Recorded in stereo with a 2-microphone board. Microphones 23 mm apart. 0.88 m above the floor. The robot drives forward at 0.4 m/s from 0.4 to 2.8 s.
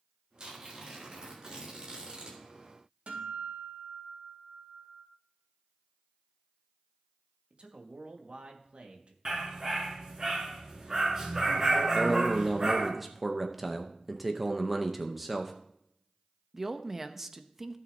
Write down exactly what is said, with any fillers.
It took a worldwide plague to... Ellen will now murder this poor reptile and take all the money to himself. The old man stood thinking.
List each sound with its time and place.
0.4 s tearing paper: 35° right (ahead or behind), 3.5 m; by 2.4 s 40° right (ahead or behind), 3 m
3.1 s a guitar: 85° right, 3.5 m
7.5 s a man speaking: 55° right (ahead or behind), 1.6 m
9.2 s a dog barking: 30° right (ahead or behind), 3.5 m
11.9 s a man speaking: 5° right (ahead or behind), 0.8 m
16.5 s a woman speaking: 15° right (ahead or behind), 0.8 m